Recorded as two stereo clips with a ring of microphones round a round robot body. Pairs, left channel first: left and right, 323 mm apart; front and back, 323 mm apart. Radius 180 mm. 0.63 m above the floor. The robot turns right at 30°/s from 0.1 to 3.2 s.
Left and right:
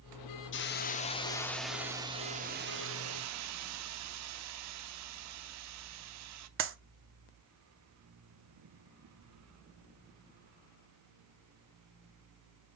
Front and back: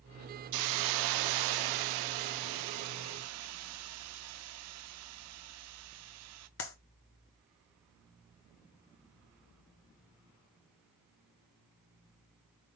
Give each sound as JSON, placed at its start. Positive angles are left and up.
{"t": 0.5, "sound": "a hiss", "azimuth_deg": 145, "distance_m": 0.6}
{"t": 6.6, "sound": "a clap", "azimuth_deg": -45, "distance_m": 1.1}